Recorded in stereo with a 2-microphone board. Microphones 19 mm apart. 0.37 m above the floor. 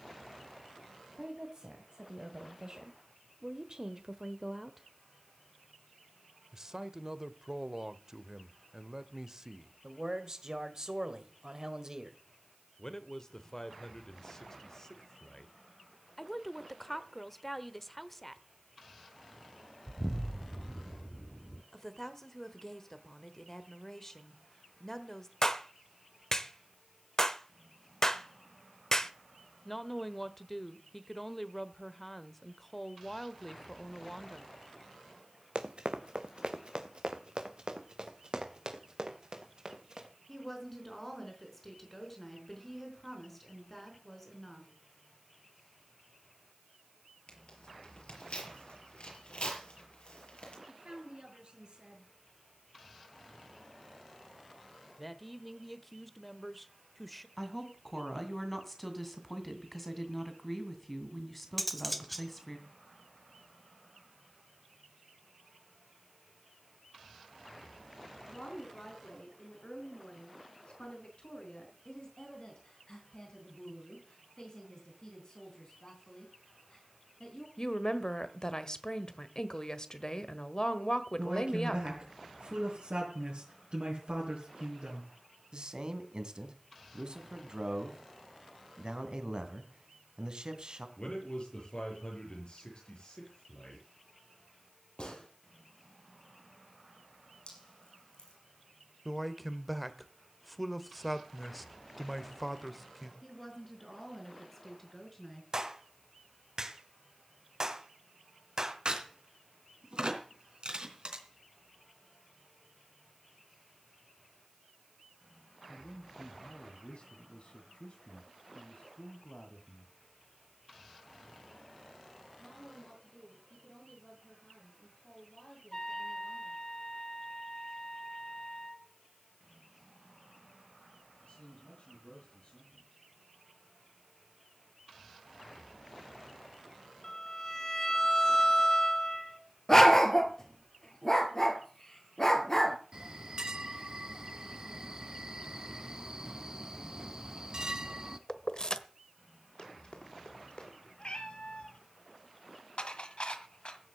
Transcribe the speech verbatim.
Very good, sir, said the urbane fisher. Will you change before you go out? Recite another prologue to him, and let me see. The words jarred sorely on Helen's ear. When it was the five hundred sixty-sixth night. I wonder what the Kopp girls value this house at. Of the thousands who have gazed upon it in admiration, none knows... Not knowing what to do, he could only rub her hands and call wildly for Onawanda. He wasn't at all in a fit state to go tonight, but he had promised, and that was enough. I found the others and said... That evening the accused members... I hope, Cora, you are not still disappointed because I did not agree with you when you spoke about the place for your... Along the driveway in the early morning, spun of Victoria, it is evident, panted the Boolooroo, facing his defeated soldiers wrathfully, that you... You remember that I sprained my ankle yesterday and a long walk would lay me up. Back, full of sadness, to my father's kingdom. The same instant, Lucifer drove down a lever, and the ship shot. When it was the five hundred sixty-sixth night. So I came back, full of sadness, to my father's kingdom. He wasn't at all in a good state to go tonight.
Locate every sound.
1.2 s a woman speaking: 40° right (ahead or behind), 2 m; by 4.9 s 15° right (ahead or behind), 0.9 m
6.5 s a man speaking: 35° right (ahead or behind), 1.0 m
9.8 s a man speaking: 40° right (ahead or behind), 1.8 m
12.8 s a man speaking: 25° left (ahead or behind), 1.3 m
16.2 s a woman speaking: 10° left (ahead or behind), 0.8 m
19.9 s an explosion: 65° left (ahead or behind), 1.1 m
21.7 s a woman speaking: 20° left (ahead or behind), 1.3 m
25.4 s a clap: 30° left (ahead or behind), 0.9 m
29.6 s a woman speaking: 10° left (ahead or behind), 0.9 m
35.5 s running footsteps: 75° right (ahead or behind), 1.2 m; by 40.1 s 50° right (ahead or behind), 3.5 m
40.3 s a woman speaking: 15° left (ahead or behind), 5 m
47.3 s tearing paper: 80° left, 5.5 m
50.7 s a woman speaking: 70° right (ahead or behind), 5.5 m
55.0 s a man speaking: 5° left (ahead or behind), 1.0 m
57.4 s a woman speaking: 10° left (ahead or behind), 2.5 m
61.6 s cutlery clinking: 5° right (ahead or behind), 1.0 m
68.3 s a woman speaking: 75° left (ahead or behind), 5 m
71.8 s a woman speaking: 50° left (ahead or behind), 4 m
77.6 s a woman speaking: 40° left (ahead or behind), 1.3 m
81.2 s a man speaking: 65° right (ahead or behind), 5.5 m
85.5 s a man speaking: 55° right (ahead or behind), 2.5 m
91.0 s a man speaking: 65° left (ahead or behind), 7 m
95.0 s a gunshot: 80° left, 8 m
97.5 s dripping: 70° left (ahead or behind), 6.5 m
99.0 s a man speaking: 5° right (ahead or behind), 1.3 m
103.2 s a woman speaking: 15° left (ahead or behind), 4 m
105.5 s a clap: 40° right (ahead or behind), 2 m
108.8 s a crack: 65° right (ahead or behind), 3.5 m
115.7 s a man speaking: 70° left (ahead or behind), 2 m
122.4 s a woman speaking: 70° left (ahead or behind), 8.5 m
125.7 s a trumpet: 35° left (ahead or behind), 2.0 m
131.2 s a man speaking: 75° left (ahead or behind), 8 m
137.0 s a violin: 25° left (ahead or behind), 2.5 m
139.7 s a dog barking: 25° left (ahead or behind), 1.7 m
142.9 s a bell: 50° right (ahead or behind), 1.0 m
148.3 s keys jangling: 45° left (ahead or behind), 0.9 m
149.6 s running footsteps: 65° left (ahead or behind), 4.5 m; by 150.8 s 55° left (ahead or behind), 4 m
151.0 s a cat meowing: 80° left, 1.9 m
152.8 s dishes clattering: 70° left (ahead or behind), 1.4 m